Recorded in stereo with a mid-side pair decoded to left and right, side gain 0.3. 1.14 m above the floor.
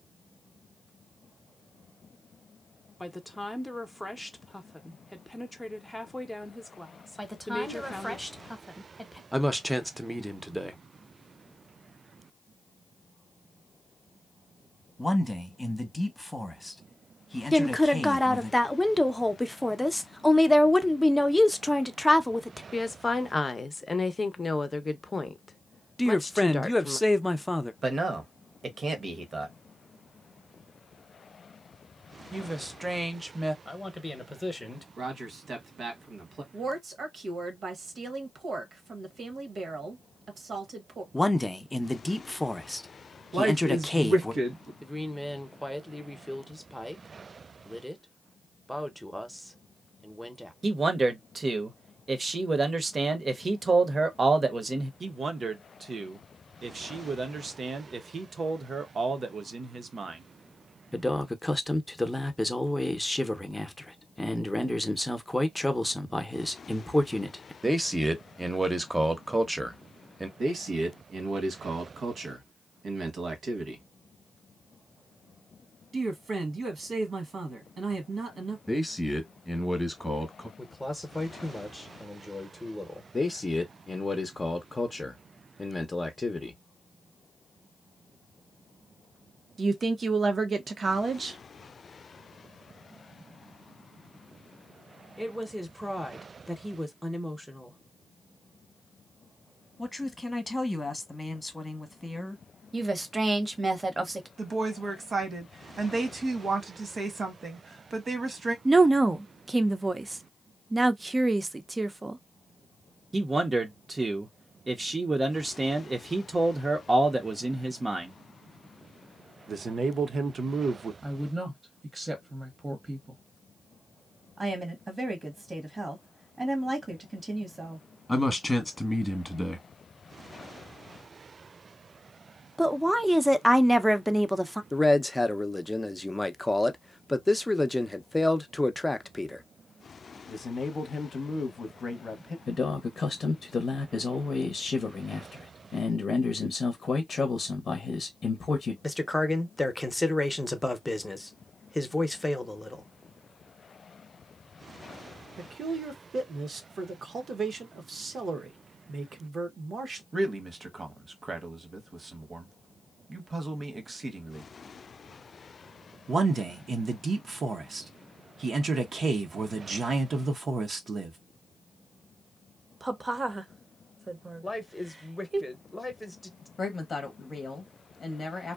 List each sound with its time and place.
3.0 s a woman speaking: 10° left, 0.7 m
7.2 s a woman speaking: straight ahead, 0.9 m
9.3 s a man speaking: 10° right, 0.7 m
15.0 s a man speaking: 10° left, 1.1 m
17.5 s a woman speaking: 10° left, 0.6 m
22.7 s a woman speaking: 35° left, 0.6 m
26.0 s a man speaking: 10° left, 0.5 m
27.8 s a man speaking: 55° right, 0.8 m
32.3 s a woman speaking: 25° right, 0.7 m
33.6 s a man speaking: 15° left, 0.9 m
35.0 s a man speaking: 70° right, 1.1 m
36.5 s a woman speaking: 70° right, 1.0 m
41.1 s a man speaking: 15° left, 0.6 m
43.3 s a woman speaking: 65° right, 1.0 m
44.8 s a woman speaking: straight ahead, 0.7 m
50.6 s a man speaking: 45° right, 0.7 m
55.0 s a man speaking: 60° right, 0.6 m
60.9 s a man speaking: 10° left, 0.7 m
67.6 s a man speaking: 20° right, 0.8 m
70.4 s a man speaking: 70° right, 1.1 m
75.9 s a man speaking: 65° right, 1.1 m
78.7 s a man speaking: 5° left, 1.0 m
80.6 s a man speaking: 10° left, 0.8 m
83.1 s a man speaking: 30° left, 0.6 m
89.6 s a woman speaking: 55° right, 0.5 m
95.2 s a woman speaking: 5° right, 0.8 m
99.8 s a woman speaking: 15° left, 1.1 m
102.7 s a woman speaking: 35° right, 0.8 m
104.4 s a woman speaking: 60° right, 1.0 m
108.7 s a woman speaking: 30° right, 0.6 m
113.1 s a man speaking: 35° right, 0.6 m
119.5 s a man speaking: 60° right, 0.6 m
121.0 s a woman speaking: 30° right, 0.8 m
124.4 s a woman speaking: 35° right, 0.8 m
128.1 s a man speaking: 10° left, 1.1 m
132.6 s a woman speaking: 10° right, 0.5 m
134.7 s a man speaking: 15° left, 0.5 m
140.3 s a man speaking: 50° left, 0.7 m
142.5 s a man speaking: 55° left, 0.7 m
148.8 s a man speaking: 15° left, 0.7 m
155.4 s a man speaking: 65° right, 0.7 m
160.1 s a man speaking: 45° right, 0.8 m
166.1 s a man speaking: 65° right, 0.6 m
172.8 s a woman speaking: 40° right, 0.7 m
174.4 s a woman speaking: 15° left, 0.8 m
176.6 s a woman speaking: 50° left, 0.7 m